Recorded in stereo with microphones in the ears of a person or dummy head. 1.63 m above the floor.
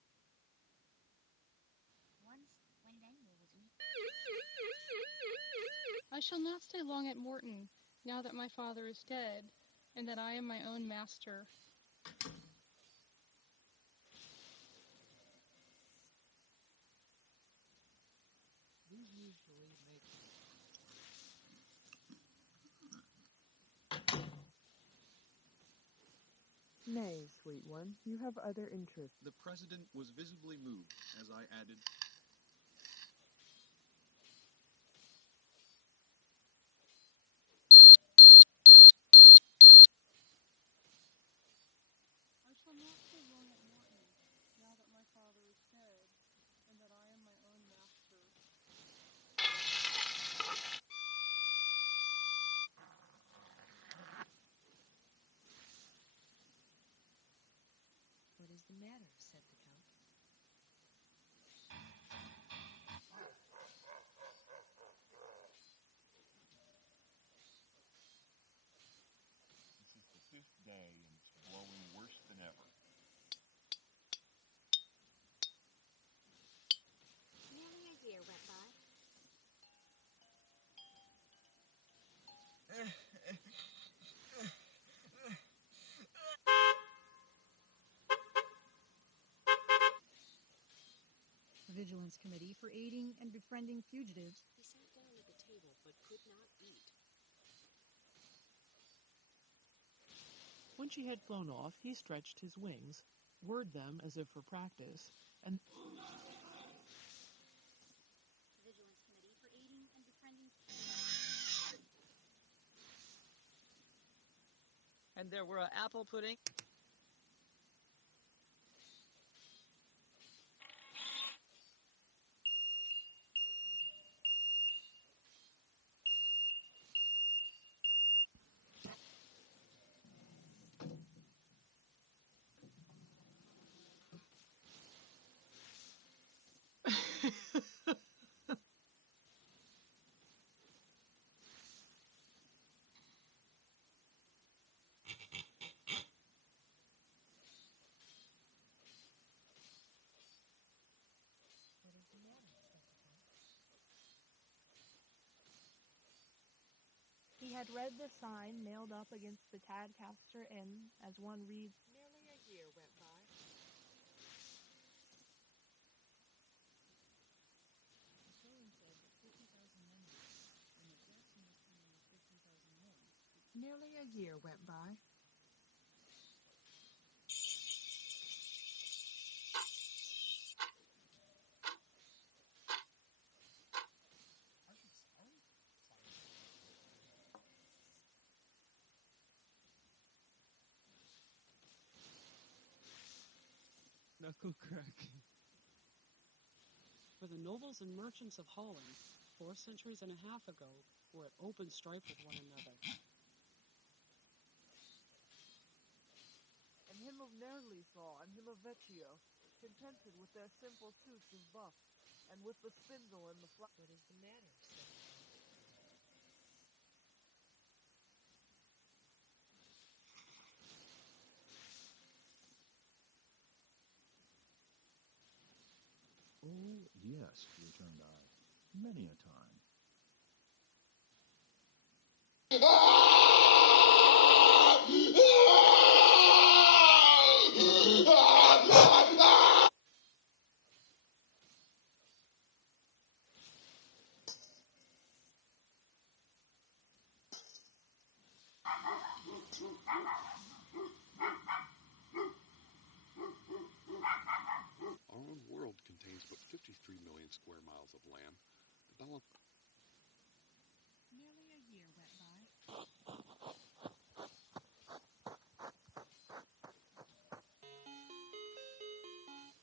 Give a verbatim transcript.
Once, when Daniel was in... I shall not stay long at Morton, now that my father is dead, and that I am my own master. We usually make... Nay, sweet one, you have other interests. The president was visibly moved, as I added, I shall not stay long at Morton, now that my father is dead, and that I am my own master. What is the matter? Said the Count. This is the fifth day, and it's blowing worse than ever. Nearly a year went by. The Vigilance Committee for Aiding and Befriending Fugitives. He sat down at the table, but could not eat. When she had flown off, he stretched his wings, whirred them as if for practice, and... The Vigilance Committee for Aiding and Befriending... And there were an apple pudding... What is the matter? He had read the sign nailed up against the Tadcaster Inn, as one reads, Nearly a year went by. Someone said that fifty thousand men were there, and that Jackson was coming with fifty thousand men. Nearly a year went by. Knuckle cracking. For the nobles and merchants of Holland, four centuries and a half ago, were at open strife with one another. And him of Nerlesaw and him of Vecchio, contented with their simple suits of buff, and with the spindle and the fly. What is the matter? Said the Count. Oh, yes, returned I, many a time. Our own world contains but fifty-three million square miles of land. The balance... Nearly a year went by.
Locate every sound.
2.2 s a woman speaking: 40° right (ahead or behind); by 3.7 s 50° right (ahead or behind)
3.8 s a siren: 60° right (ahead or behind); by 6.0 s 50° right (ahead or behind)
6.1 s a woman speaking: 25° left (ahead or behind)
12.1 s a door slam: 65° left (ahead or behind)
18.9 s a man speaking: 80° right
20.4 s chewing: 75° right (ahead or behind)
23.9 s a door slam: 30° left (ahead or behind)
26.9 s a woman speaking: 15° left (ahead or behind)
29.2 s a man speaking: 75° right (ahead or behind)
30.9 s chewing: 70° right (ahead or behind)
37.7 s an alarm: 60° left (ahead or behind)
42.4 s a woman speaking: 20° right (ahead or behind)
49.4 s frying: centre (ahead or behind)
50.9 s a violin: 70° left (ahead or behind)
52.8 s a zipper: 65° right (ahead or behind)
58.4 s a woman speaking: 50° left (ahead or behind)
61.7 s hammering: 65° right (ahead or behind)
63.1 s laughter: 40° right (ahead or behind)
69.8 s a man speaking: 35° right (ahead or behind)
73.3 s hammering: 25° left (ahead or behind)
77.5 s a woman speaking: 85° left
79.6 s a chime: 35° left (ahead or behind)
82.7 s crying: 60° right (ahead or behind)
86.5 s a car horn: 65° left (ahead or behind)
91.7 s a woman speaking: 40° right (ahead or behind)
94.6 s a woman speaking: 60° left (ahead or behind)
100.8 s a woman speaking: 35° right (ahead or behind)
105.7 s a shout: 30° right (ahead or behind)
108.6 s a woman speaking: 65° right (ahead or behind)
110.7 s a zipper: 55° right (ahead or behind)
115.2 s a man speaking: 65° left (ahead or behind)
116.5 s a finger snap: 45° right (ahead or behind)
120.6 s a camera shutter: 10° left (ahead or behind)
122.5 s an alarm: 20° right (ahead or behind)
128.3 s writing: 75° right (ahead or behind)
130.0 s a sliding door: 85° left
136.8 s a giggle: 60° right (ahead or behind)
142.9 s an explosion: 50° right (ahead or behind)
145.1 s a zipper: 35° right (ahead or behind)
151.8 s a woman speaking: 70° right (ahead or behind)
157.4 s a woman speaking: 5° right (ahead or behind)
161.9 s a woman speaking: centre (ahead or behind)
168.3 s a woman speaking: 35° right (ahead or behind)
173.5 s a woman speaking: 70° left (ahead or behind)
177.3 s a drill: 20° left (ahead or behind)
179.5 s ticking: 70° right (ahead or behind)
184.7 s a man speaking: 45° left (ahead or behind)
187.3 s a thud: 55° left (ahead or behind)
194.2 s a crack: 75° right (ahead or behind)
197.2 s a woman speaking: 30° right (ahead or behind)
202.0 s a zipper: 45° left (ahead or behind)
206.9 s a woman speaking: 10° right (ahead or behind)
213.8 s a woman speaking: 45° right (ahead or behind)
220.0 s crumpling: 50° right (ahead or behind)
226.4 s a man speaking: 85° right
232.5 s a scream: 55° left (ahead or behind)
238.7 s breathing: 85° left
244.3 s breaking glass: 35° left (ahead or behind)
248.7 s a dog barking: 70° left (ahead or behind)
255.1 s a man speaking: 50° left (ahead or behind)
259.3 s a pop: 5° right (ahead or behind)
261.1 s a woman speaking: 40° left (ahead or behind)
262.7 s running footsteps: 30° right (ahead or behind); by 267.5 s 15° right (ahead or behind)
267.6 s a ringtone: 40° right (ahead or behind)